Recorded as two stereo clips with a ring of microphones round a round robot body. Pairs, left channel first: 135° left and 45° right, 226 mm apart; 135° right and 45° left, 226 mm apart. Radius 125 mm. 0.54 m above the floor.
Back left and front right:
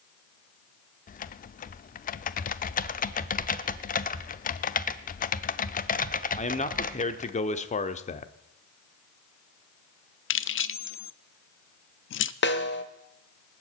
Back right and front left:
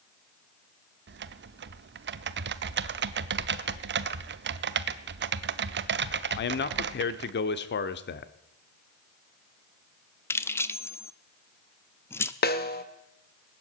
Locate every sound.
1.1 s typing on a keyboard: 85° left, 0.7 m
6.4 s a man speaking: 170° right, 1.2 m
10.3 s keys jangling: 145° left, 0.6 m
12.4 s a snare drum: 175° left, 1.0 m